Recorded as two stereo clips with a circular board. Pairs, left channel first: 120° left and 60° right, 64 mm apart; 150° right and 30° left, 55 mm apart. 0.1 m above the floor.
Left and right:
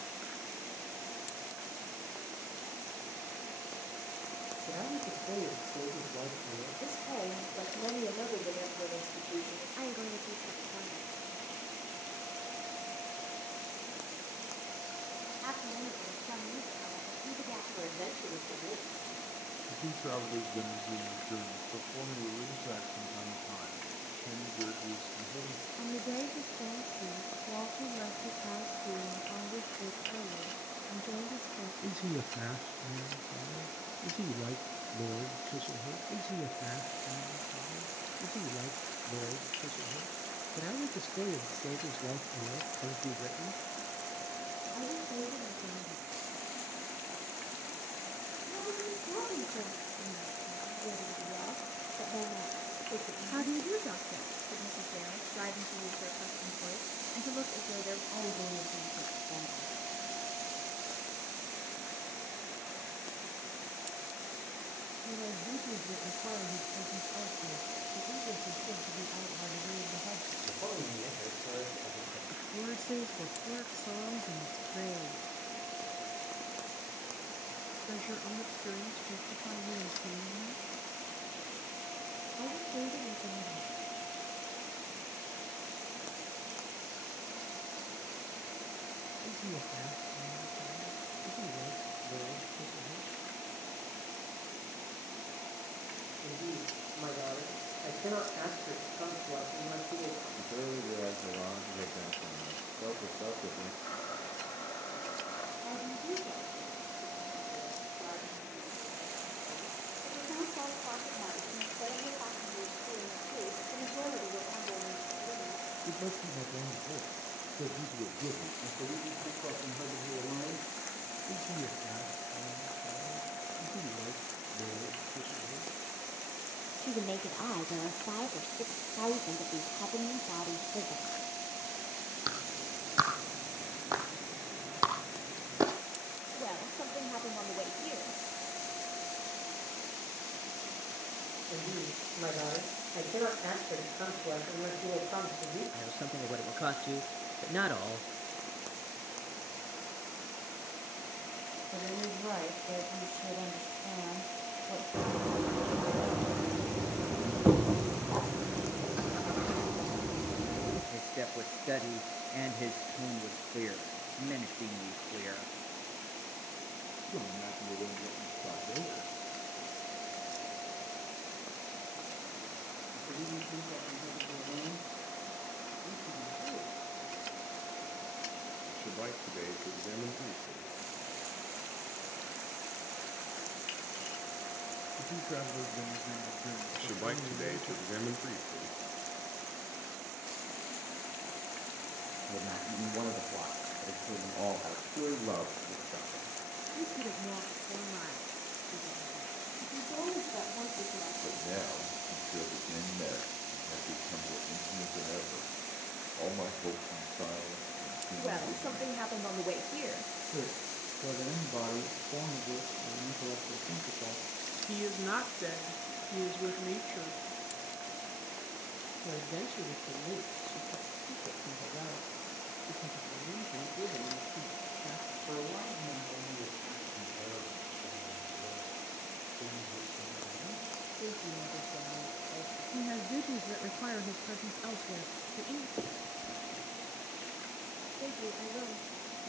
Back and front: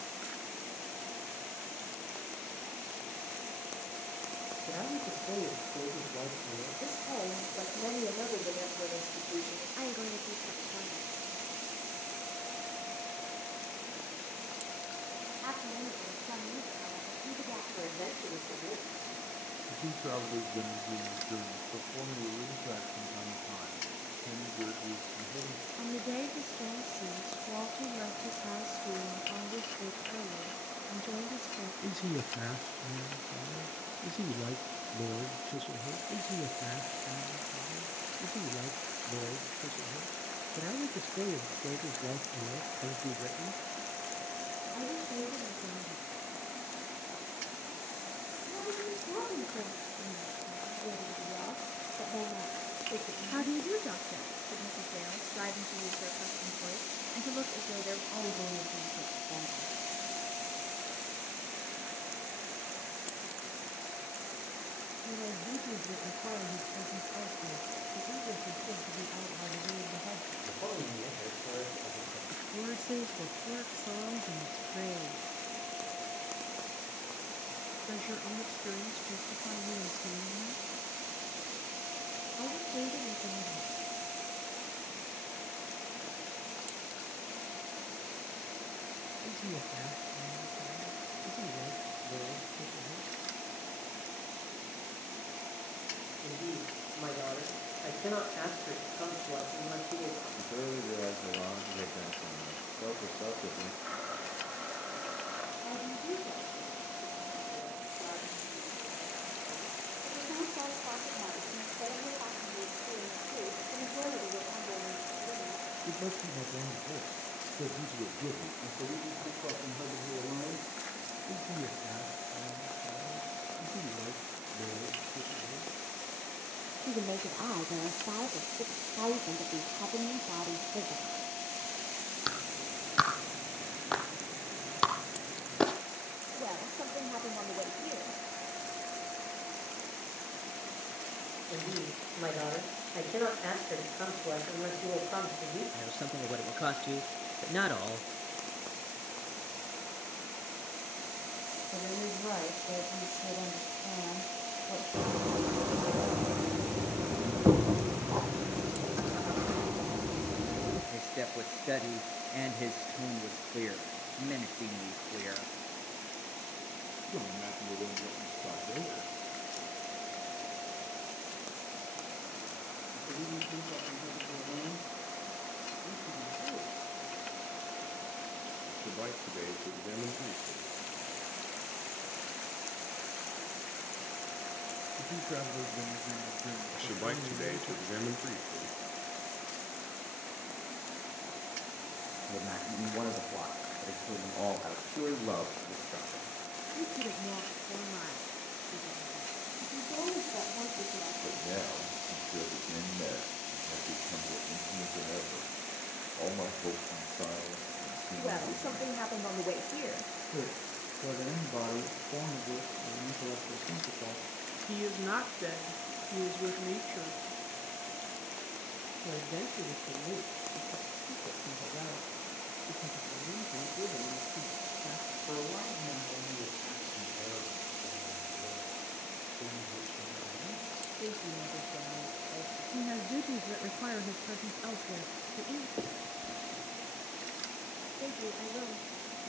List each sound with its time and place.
4.7 s a man speaking: 80° right, 6 m
6.8 s a woman speaking: 170° left, 6 m
9.8 s a woman speaking: 20° right, 1.5 m
15.4 s a woman speaking: 5° right, 5.5 m
17.7 s a woman speaking: 125° right, 9.5 m
19.7 s a man speaking: 40° left, 2.5 m
25.8 s a woman speaking: 105° left, 1.3 m
31.8 s a man speaking: 50° right, 1.2 m
36.1 s a man speaking: straight behind, 1.3 m
40.6 s a man speaking: 45° left, 1.3 m
44.7 s a woman speaking: 35° right, 4.5 m
48.5 s a woman speaking: 165° left, 3.5 m
53.3 s a woman speaking: 55° right, 1.5 m
58.1 s a woman speaking: 75° right, 4.5 m
65.0 s a woman speaking: 5° right, 3.5 m
70.4 s a man speaking: 125° right, 8 m
72.3 s a woman speaking: 60° left, 1.3 m
77.9 s a woman speaking: 125° left, 1.1 m
82.4 s a woman speaking: 75° right, 4.5 m
89.2 s a man speaking: 70° right, 2 m
96.2 s a woman speaking: 75° right, 6.5 m
100.4 s a man speaking: 95° right, 2.5 m
103.8 s a blender: 115° left, 4 m
105.6 s a woman speaking: 135° right, 6.5 m
110.0 s a woman speaking: 10° left, 6 m
115.9 s a man speaking: 20° right, 2.5 m
118.6 s a man speaking: straight ahead, 4.5 m
121.3 s a man speaking: 50° left, 2.5 m
126.8 s a woman speaking: 55° left, 2.5 m
132.3 s a clap: 75° right, 2.5 m
136.3 s a woman speaking: 55° left, 2.5 m
141.5 s a woman speaking: 55° right, 9 m
145.7 s a man speaking: 80° right, 1.2 m
151.7 s a woman speaking: 120° right, 5 m
154.9 s a door slam: 5° left, 3.5 m
160.9 s a man speaking: 25° right, 1.2 m
167.1 s a man speaking: 95° left, 3 m
172.9 s a man speaking: 65° right, 5 m
178.7 s a man speaking: 20° left, 2.0 m
185.0 s a man speaking: 75° left, 1.8 m
186.7 s a man speaking: 35° right, 1.7 m
192.3 s a man speaking: 60° right, 5.5 m
196.8 s a woman speaking: 120° right, 1.2 m
199.6 s a woman speaking: 165° right, 6.5 m
201.2 s a man speaking: 135° right, 5 m
208.2 s a woman speaking: 135° right, 2.0 m
210.3 s a man speaking: 175° right, 3 m
214.7 s a woman speaking: 30° left, 1.4 m
219.0 s a woman speaking: 165° right, 3 m
225.3 s a man speaking: 75° right, 9.5 m
231.0 s a woman speaking: 50° right, 2 m
232.7 s a woman speaking: 35° left, 1.4 m
235.8 s a finger snap: 20° left, 5 m
238.0 s a woman speaking: 25° right, 2 m